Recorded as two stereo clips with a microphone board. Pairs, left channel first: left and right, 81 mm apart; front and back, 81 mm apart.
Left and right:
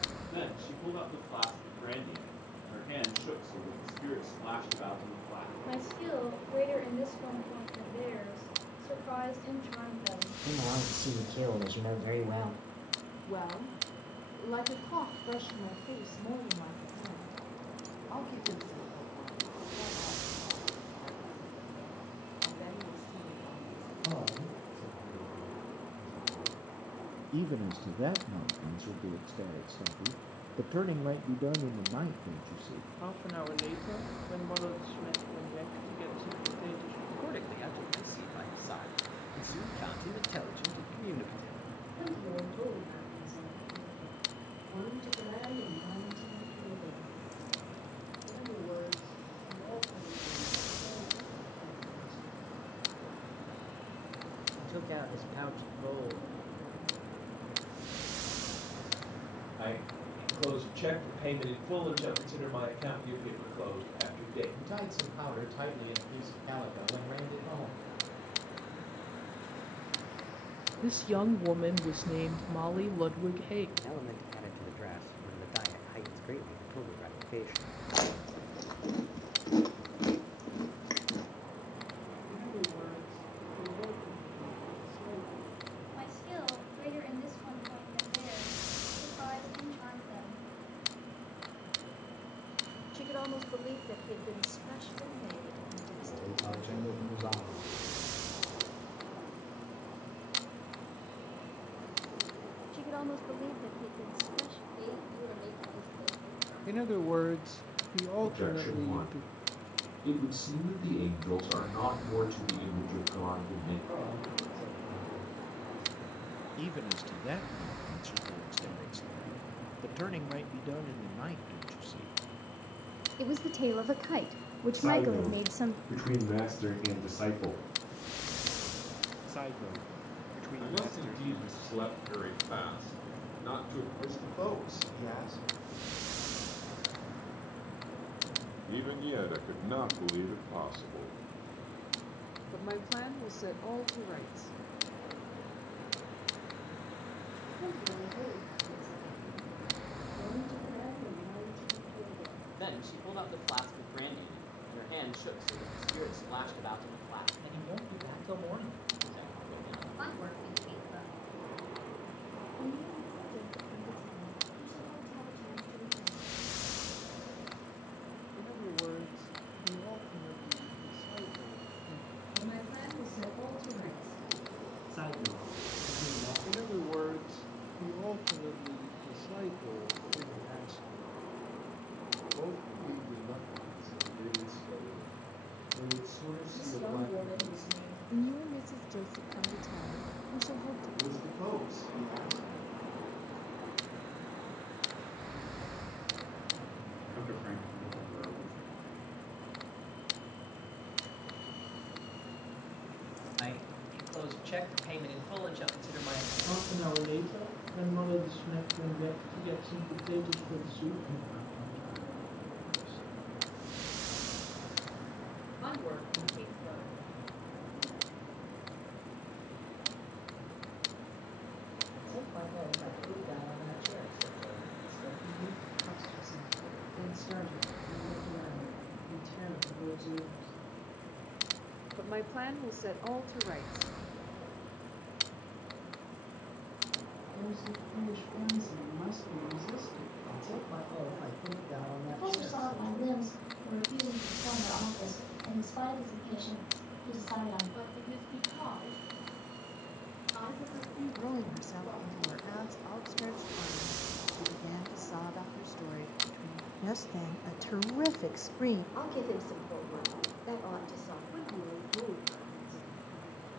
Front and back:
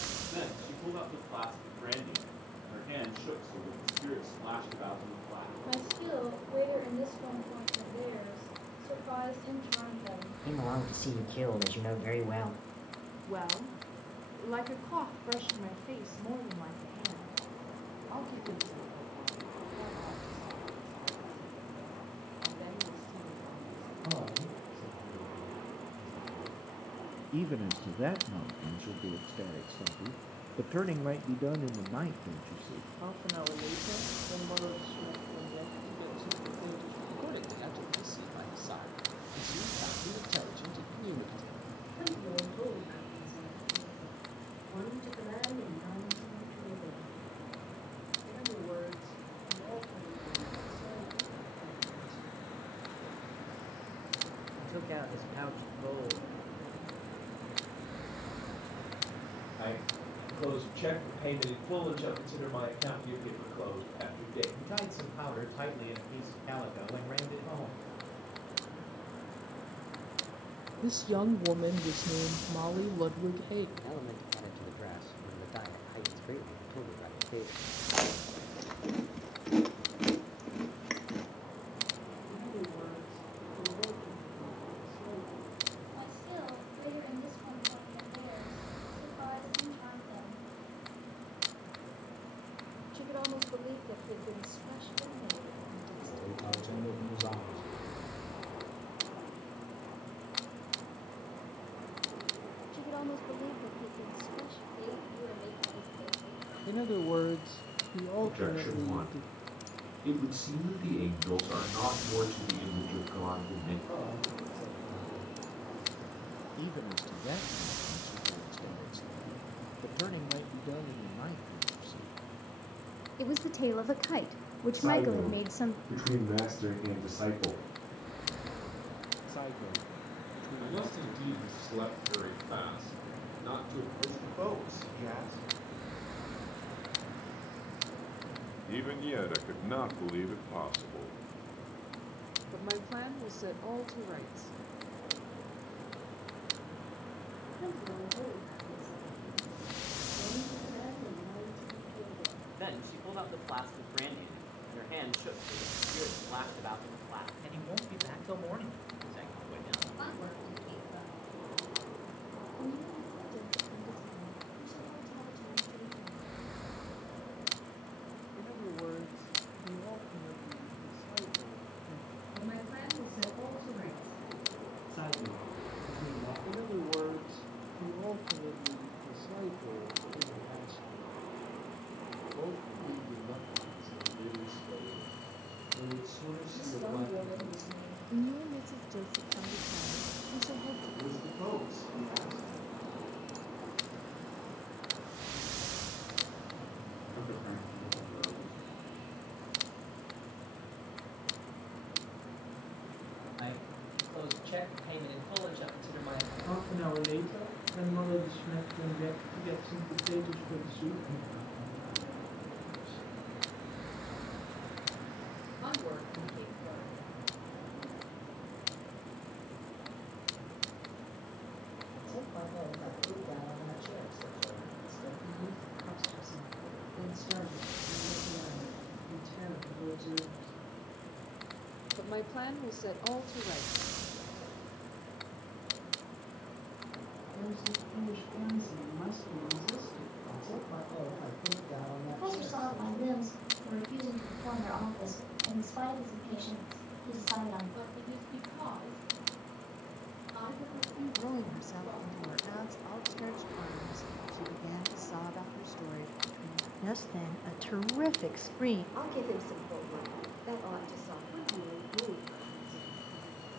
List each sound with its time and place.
0.3 s a man speaking: 110° left, 5 m; by 5.5 s 145° left, 4.5 m
5.7 s a woman speaking: 150° left, 6 m
10.4 s a man speaking: 70° right, 1.3 m
13.3 s a woman speaking: 105° left, 1.0 m
18.1 s a woman speaking: 145° left, 2.5 m
24.0 s a man speaking: 150° left, 4 m
27.3 s a man speaking: 110° right, 0.5 m
33.0 s a woman speaking: 160° left, 1.3 m
37.1 s a man speaking: 155° left, 0.9 m
42.0 s a woman speaking: 70° right, 7.5 m
48.3 s a man speaking: 90° left, 3 m
54.6 s a man speaking: 130° right, 1.3 m
59.6 s a man speaking: 50° right, 7 m
64.6 s a man speaking: 55° right, 2 m
70.8 s a woman speaking: 165° right, 0.5 m
73.8 s a man speaking: 35° left, 1.0 m
77.9 s chewing: 85° left, 1.1 m
82.3 s a man speaking: 35° right, 5 m
86.0 s a woman speaking: 170° right, 4 m
92.9 s a woman speaking: 175° left, 1.3 m
96.0 s a man speaking: 25° left, 1.8 m
102.7 s a woman speaking: 15° right, 0.6 m
104.8 s a woman speaking: 70° right, 7.5 m
106.7 s a man speaking: 5° left, 0.7 m
108.2 s a man speaking: 110° left, 5.5 m
113.8 s a man speaking: 50° right, 7.5 m
116.6 s a man speaking: 5° left, 0.7 m
123.2 s a woman speaking: 45° right, 0.6 m
124.8 s a man speaking: 145° left, 4 m
129.3 s a man speaking: 10° right, 1.1 m
130.6 s a man speaking: 155° left, 1.8 m
133.9 s a man speaking: 125° left, 2.5 m
138.7 s a man speaking: 70° right, 1.3 m
142.5 s a woman speaking: 135° left, 0.8 m
147.6 s a woman speaking: 55° right, 6 m
152.6 s a man speaking: 120° left, 1.9 m
157.4 s a man speaking: 100° right, 1.8 m
160.0 s a woman speaking: 20° right, 5.5 m
162.6 s a woman speaking: 20° left, 1.8 m
168.4 s a man speaking: 50° left, 1.0 m
172.3 s a woman speaking: 110° left, 6.5 m
174.9 s a man speaking: 10° right, 5 m
176.4 s a man speaking: 175° right, 1.1 m
182.3 s a man speaking: 140° right, 3 m
186.5 s a woman speaking: 140° left, 4.5 m
188.1 s a woman speaking: 135° left, 0.5 m
191.0 s a man speaking: 135° right, 3 m
197.1 s a man speaking: 20° right, 4 m
203.4 s a man speaking: straight behind, 3 m
206.4 s a woman speaking: 70° right, 7.5 m
211.1 s a man speaking: 170° left, 7 m
215.6 s a woman speaking: 160° left, 6 m
221.9 s a man speaking: 30° right, 7 m
225.2 s a woman speaking: 140° left, 4.5 m
232.0 s a woman speaking: 25° right, 0.8 m
237.2 s a woman speaking: 70° right, 7 m
240.3 s a man speaking: 20° right, 4 m
242.0 s a woman speaking: 115° left, 5 m
247.7 s a woman speaking: 160° left, 5 m
251.2 s a woman speaking: 45° left, 0.7 m
256.8 s a woman speaking: 70° left, 0.6 m
258.9 s a woman speaking: 130° left, 2.5 m
261.3 s a woman speaking: 160° left, 1.5 m